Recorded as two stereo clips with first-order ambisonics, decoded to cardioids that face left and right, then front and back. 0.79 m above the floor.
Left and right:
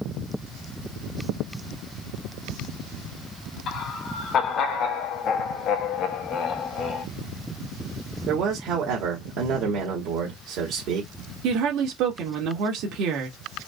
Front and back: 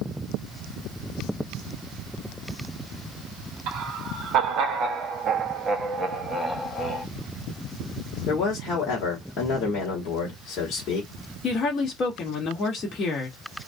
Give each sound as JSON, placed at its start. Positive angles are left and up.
{"t": 3.7, "sound": "laughter", "azimuth_deg": 140, "distance_m": 2.0}
{"t": 8.3, "sound": "a man speaking", "azimuth_deg": -50, "distance_m": 2.0}
{"t": 11.4, "sound": "a woman speaking", "azimuth_deg": -55, "distance_m": 2.0}